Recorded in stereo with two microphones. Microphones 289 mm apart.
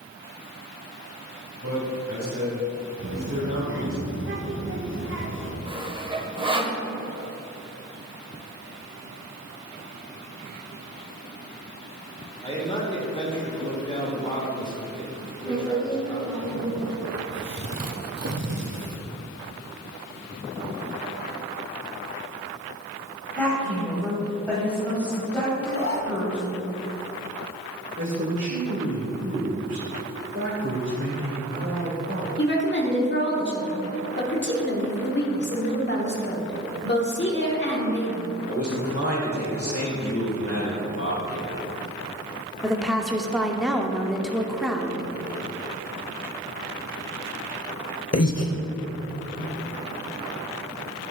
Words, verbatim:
But I said, he's still coming. I am not expecting to look down the bottom of something. Acting against unseductive efforts as the machine moves backwards, he recommended it for all the children, but particularly for the weakness in the development, both senior and me. I was inclined to take the same view of humanity and body. For the passers-by now amounted to a crowd.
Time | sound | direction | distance
1.6 | a man speaking | 65° right (ahead or behind) | 2.5 m
3.0 | a child speaking | 45° right (ahead or behind) | 0.8 m
5.7 | sawing | 15° right (ahead or behind) | 0.7 m
12.4 | a man speaking | 15° left (ahead or behind) | 1.5 m
15.4 | a woman speaking | 15° left (ahead or behind) | 2 m
17.1 | footsteps | 30° right (ahead or behind) | 0.7 m
23.4 | a woman speaking | 5° left (ahead or behind) | 2.5 m
25.5 | a zipper | 45° left (ahead or behind) | 0.8 m
28.0 | a man speaking | 45° right (ahead or behind) | 1.4 m
32.4 | a woman speaking | 35° left (ahead or behind) | 1.3 m
38.5 | a man speaking | 50° left (ahead or behind) | 1.9 m
42.6 | a woman speaking | centre (ahead or behind) | 0.7 m
48.1 | breathing | 55° left (ahead or behind) | 0.6 m